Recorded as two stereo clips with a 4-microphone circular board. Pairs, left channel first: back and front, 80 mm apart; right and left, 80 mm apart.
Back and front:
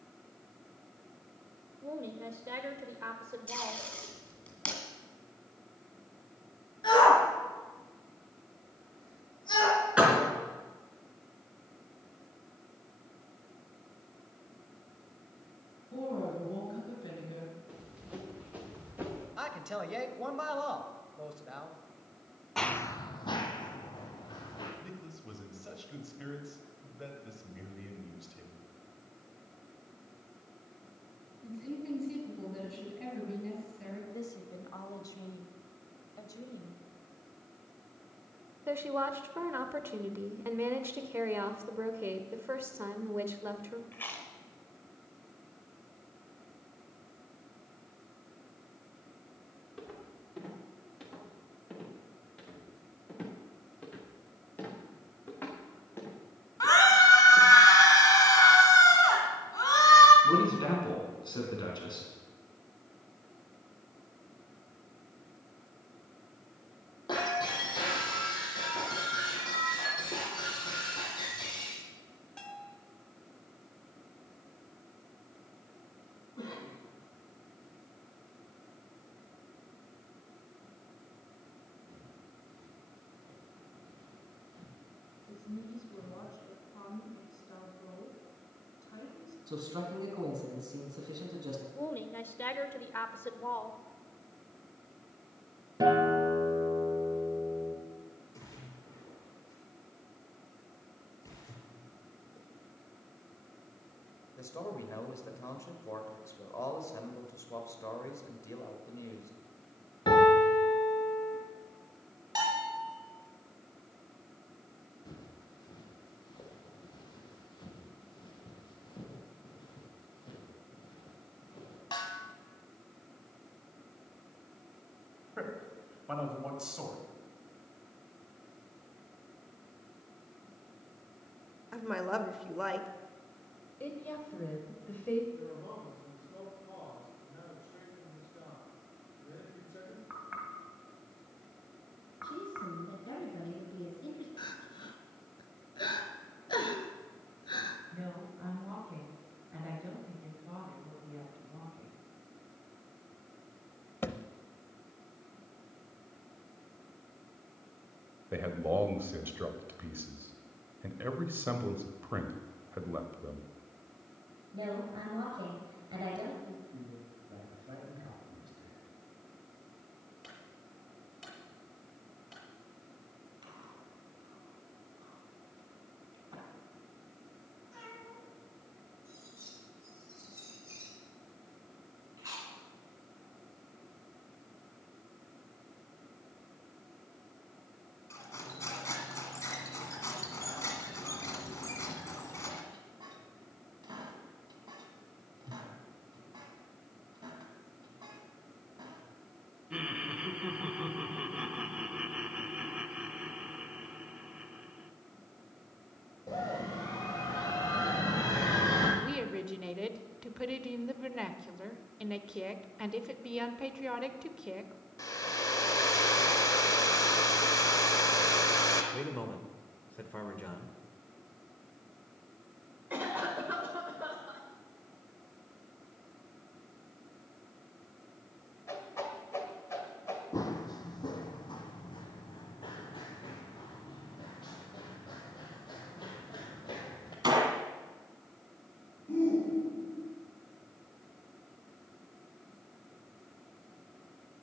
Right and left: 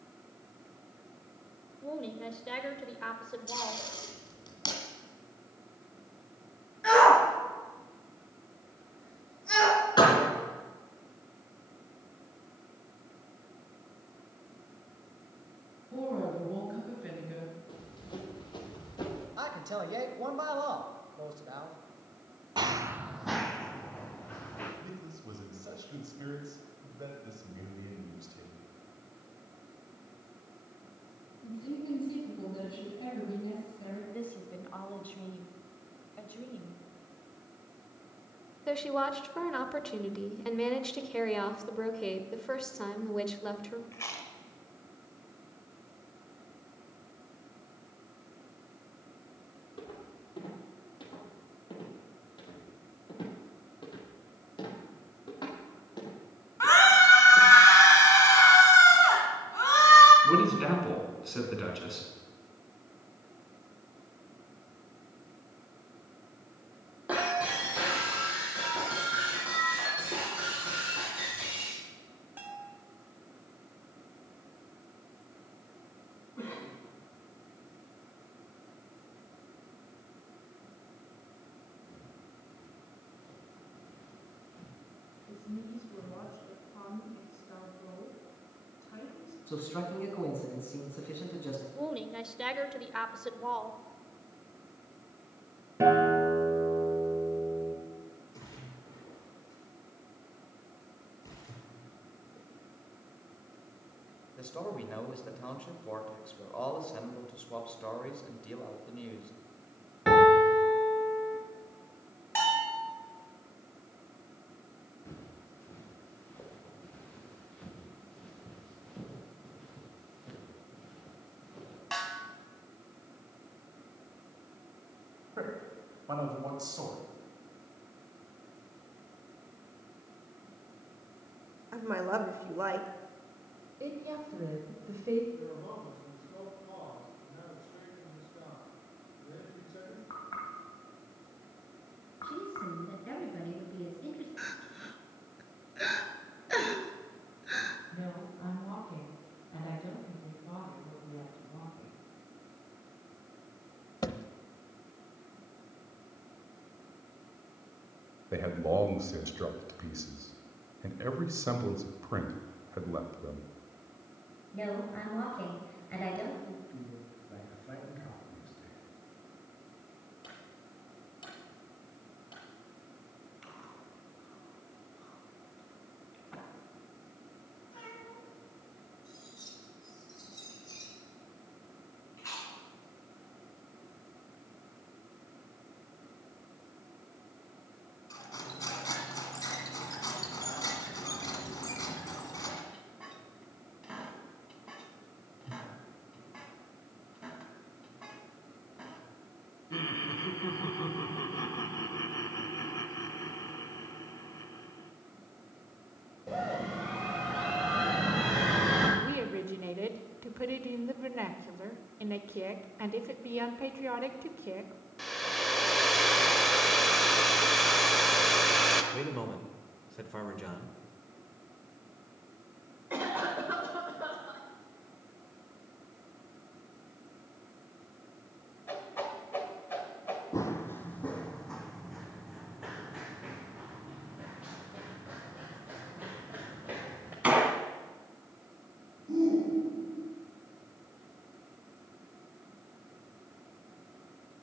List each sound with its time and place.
1.8 s a woman speaking: 20° right, 0.9 m
3.5 s tape being pulled: 105° right, 2.5 m
6.8 s a shout: 170° right, 4.5 m
10.0 s a door slam: 75° right, 3.5 m
15.9 s a woman speaking: 165° left, 5.5 m
17.7 s running footsteps: 80° right, 5 m; by 19.3 s 65° right, 5 m
19.4 s a man speaking: 80° left, 1.5 m
22.6 s running footsteps: 95° left, 0.7 m; by 24.7 s 160° right, 3 m
24.8 s a man speaking: 90° left, 2.5 m
31.4 s a woman speaking: 90° right, 7 m
34.1 s a woman speaking: 155° right, 1.6 m
38.7 s a woman speaking: 10° right, 1.0 m
43.9 s chewing: 125° right, 1.4 m
49.8 s footsteps: 90° right, 6.5 m; by 57.6 s 130° right, 3.5 m
56.6 s a scream: 140° right, 3.5 m
60.2 s a man speaking: straight behind, 4 m
67.1 s breaking glass: 165° left, 4 m
72.4 s a bell: 115° left, 1.5 m
76.4 s a cough: 150° right, 5 m
81.9 s footsteps: 40° right, 4.5 m; by 86.3 s 15° right, 5 m
85.3 s a woman speaking: 145° right, 3.5 m
89.5 s a man speaking: 25° right, 4 m
91.8 s a woman speaking: 165° left, 0.9 m
95.8 s a guitar: 35° left, 3 m
98.3 s a splash: 135° right, 5 m
104.4 s a man speaking: 160° right, 1.8 m
110.1 s a piano: straight behind, 2.5 m
112.3 s a bell: 30° right, 5.5 m
115.0 s footsteps: 145° right, 3 m; by 121.8 s straight behind, 5.5 m
121.9 s a snare drum: 175° right, 1.4 m
125.4 s a man speaking: 80° left, 2.5 m
131.7 s a woman speaking: 80° left, 0.9 m
133.8 s a woman speaking: 125° left, 1.5 m
135.3 s a man speaking: 120° right, 5 m
140.1 s knocking: 75° right, 2 m
142.2 s a woman speaking: 160° right, 4.5 m
144.4 s crying: straight behind, 1.2 m
147.9 s a woman speaking: 65° right, 5.5 m
154.0 s a thud: 120° right, 0.6 m
158.3 s a man speaking: 55° left, 1.3 m
164.5 s a woman speaking: 20° right, 6 m
166.4 s a man speaking: 15° right, 5.5 m
170.2 s a clunk: 90° right, 6.5 m
173.4 s chewing: straight ahead, 4 m
177.7 s a cat meowing: 95° right, 6.5 m
179.1 s cutlery clinking: 55° right, 5.5 m
182.2 s chewing: 40° right, 5 m
188.1 s cutlery clinking: 130° right, 1.8 m
192.7 s a squeak: 10° left, 1.8 m
199.7 s laughter: 70° right, 1.2 m
206.3 s a scream: 175° left, 2 m
209.0 s a woman speaking: 75° left, 0.9 m
215.0 s a hair dryer: straight behind, 1.3 m
218.9 s a man speaking: 160° right, 1.4 m
222.9 s a cough: 45° left, 1.7 m
228.7 s a whoosh: 145° right, 1.8 m
230.3 s running footsteps: 135° right, 0.9 m; by 237.1 s 160° left, 5 m
237.2 s a gunshot: 20° left, 1.8 m
239.1 s a shout: 115° left, 3 m